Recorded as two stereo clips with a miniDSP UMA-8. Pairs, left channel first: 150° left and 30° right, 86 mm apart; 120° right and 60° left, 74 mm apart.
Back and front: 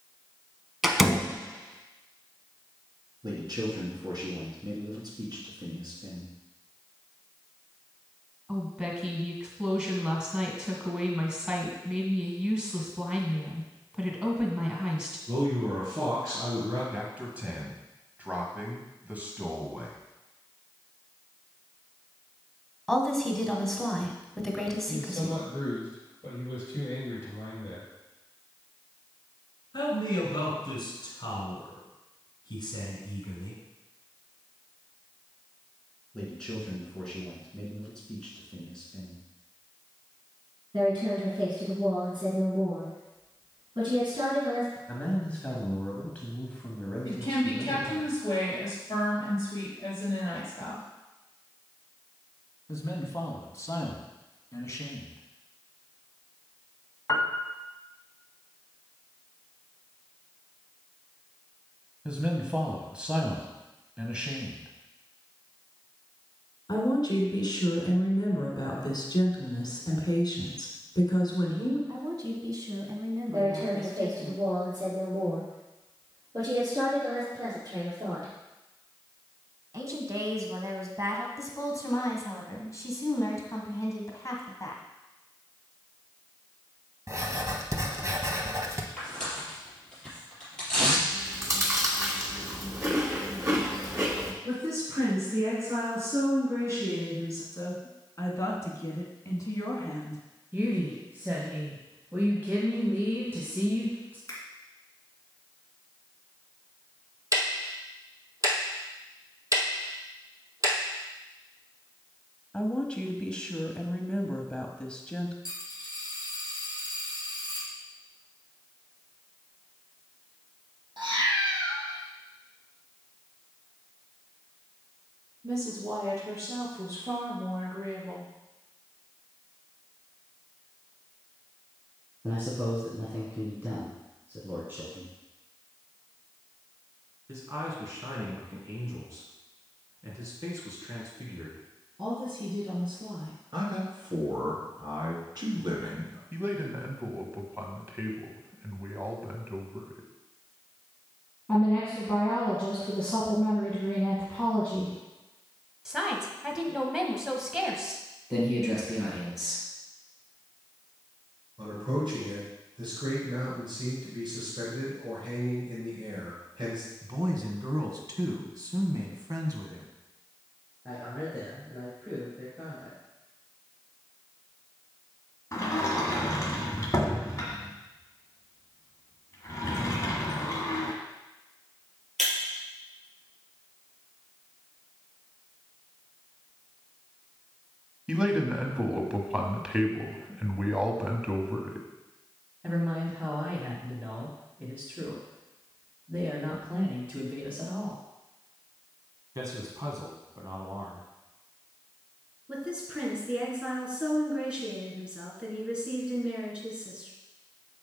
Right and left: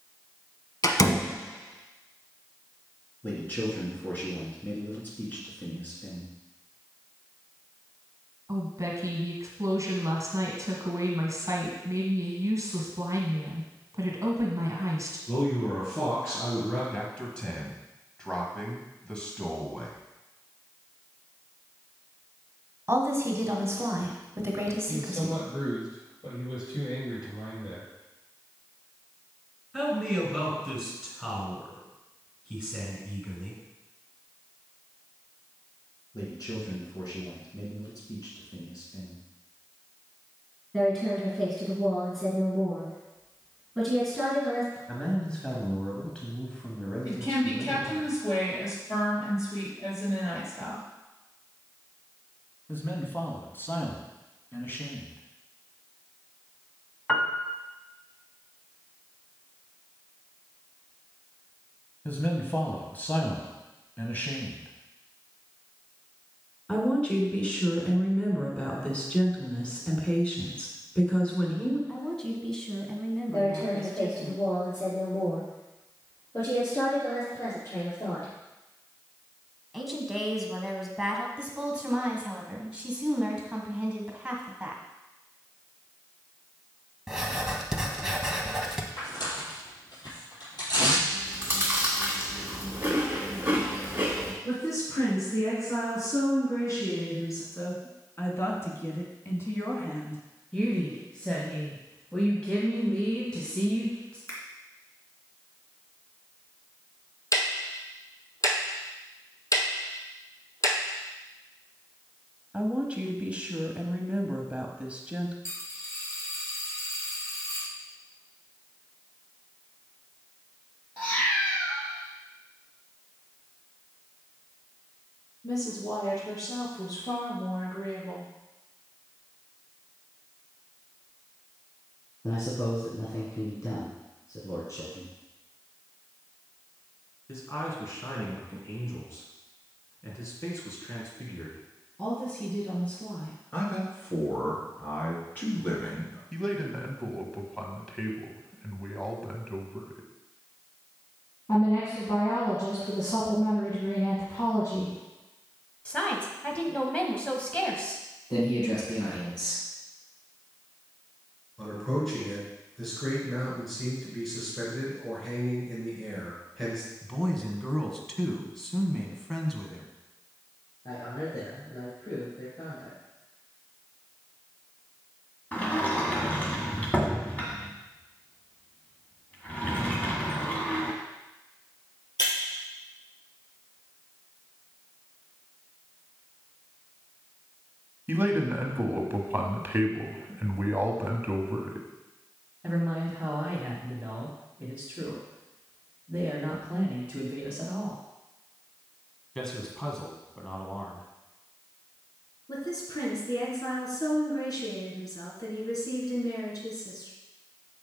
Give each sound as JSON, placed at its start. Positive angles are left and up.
{"t": 0.8, "sound": "a door slam", "azimuth_deg": -115, "distance_m": 1.1}
{"t": 3.2, "sound": "a man speaking", "azimuth_deg": -60, "distance_m": 2.5}
{"t": 8.5, "sound": "a woman speaking", "azimuth_deg": 45, "distance_m": 1.7}
{"t": 15.3, "sound": "a man speaking", "azimuth_deg": -70, "distance_m": 2.5}
{"t": 16.9, "sound": "a man speaking", "azimuth_deg": -65, "distance_m": 1.6}
{"t": 22.9, "sound": "a woman speaking", "azimuth_deg": 60, "distance_m": 1.5}
{"t": 24.9, "sound": "a man speaking", "azimuth_deg": -150, "distance_m": 3.5}
{"t": 29.7, "sound": "a man speaking", "azimuth_deg": 165, "distance_m": 2.0}
{"t": 36.1, "sound": "a man speaking", "azimuth_deg": -130, "distance_m": 3.0}
{"t": 40.7, "sound": "a woman speaking", "azimuth_deg": -40, "distance_m": 3.0}
{"t": 44.9, "sound": "a man speaking", "azimuth_deg": -170, "distance_m": 1.5}
{"t": 47.0, "sound": "a woman speaking", "azimuth_deg": -160, "distance_m": 3.5}
{"t": 52.7, "sound": "a man speaking", "azimuth_deg": -170, "distance_m": 1.5}
{"t": 57.1, "sound": "a piano", "azimuth_deg": 175, "distance_m": 1.1}
{"t": 62.0, "sound": "a man speaking", "azimuth_deg": -95, "distance_m": 1.1}
{"t": 66.7, "sound": "a woman speaking", "azimuth_deg": 170, "distance_m": 1.9}
{"t": 71.9, "sound": "a woman speaking", "azimuth_deg": -40, "distance_m": 1.5}
{"t": 73.3, "sound": "a woman speaking", "azimuth_deg": -70, "distance_m": 4.5}
{"t": 79.7, "sound": "a woman speaking", "azimuth_deg": -25, "distance_m": 1.5}
{"t": 81.4, "sound": "a woman speaking", "azimuth_deg": 135, "distance_m": 1.8}
{"t": 87.1, "sound": "writing", "azimuth_deg": -15, "distance_m": 1.0}
{"t": 89.0, "sound": "tearing paper", "azimuth_deg": -125, "distance_m": 4.5}
{"t": 91.1, "sound": "chewing", "azimuth_deg": 10, "distance_m": 2.0}
{"t": 94.5, "sound": "a woman speaking", "azimuth_deg": -80, "distance_m": 3.0}
{"t": 97.5, "sound": "a woman speaking", "azimuth_deg": -165, "distance_m": 2.0}
{"t": 100.5, "sound": "a woman speaking", "azimuth_deg": -60, "distance_m": 1.7}
{"t": 104.3, "sound": "a finger snap", "azimuth_deg": -160, "distance_m": 2.5}
{"t": 107.3, "sound": "ticking", "azimuth_deg": -80, "distance_m": 1.6}
{"t": 112.5, "sound": "a woman speaking", "azimuth_deg": 95, "distance_m": 1.0}
{"t": 115.5, "sound": "a dropped coin", "azimuth_deg": -170, "distance_m": 2.5}
{"t": 121.0, "sound": "a cat meowing", "azimuth_deg": -50, "distance_m": 2.0}
{"t": 125.4, "sound": "a woman speaking", "azimuth_deg": -85, "distance_m": 4.5}
{"t": 132.2, "sound": "a man speaking", "azimuth_deg": -90, "distance_m": 1.9}
{"t": 137.3, "sound": "a man speaking", "azimuth_deg": -75, "distance_m": 3.0}
{"t": 142.0, "sound": "a woman speaking", "azimuth_deg": -50, "distance_m": 3.5}
{"t": 143.5, "sound": "a man speaking", "azimuth_deg": -55, "distance_m": 2.5}
{"t": 146.3, "sound": "a man speaking", "azimuth_deg": -40, "distance_m": 1.2}
{"t": 151.5, "sound": "a woman speaking", "azimuth_deg": -135, "distance_m": 1.7}
{"t": 155.8, "sound": "a woman speaking", "azimuth_deg": -95, "distance_m": 1.2}
{"t": 158.3, "sound": "a man speaking", "azimuth_deg": -115, "distance_m": 4.5}
{"t": 161.6, "sound": "a man speaking", "azimuth_deg": -40, "distance_m": 3.0}
{"t": 167.0, "sound": "a man speaking", "azimuth_deg": -35, "distance_m": 1.5}
{"t": 170.8, "sound": "a man speaking", "azimuth_deg": -110, "distance_m": 3.5}
{"t": 175.5, "sound": "a sliding door", "azimuth_deg": -175, "distance_m": 1.8}
{"t": 182.2, "sound": "breaking glass", "azimuth_deg": -125, "distance_m": 3.0}
{"t": 188.1, "sound": "a man speaking", "azimuth_deg": 40, "distance_m": 1.1}
{"t": 192.6, "sound": "a man speaking", "azimuth_deg": 20, "distance_m": 1.7}
{"t": 199.3, "sound": "a man speaking", "azimuth_deg": -40, "distance_m": 1.3}
{"t": 202.5, "sound": "a woman speaking", "azimuth_deg": -105, "distance_m": 2.5}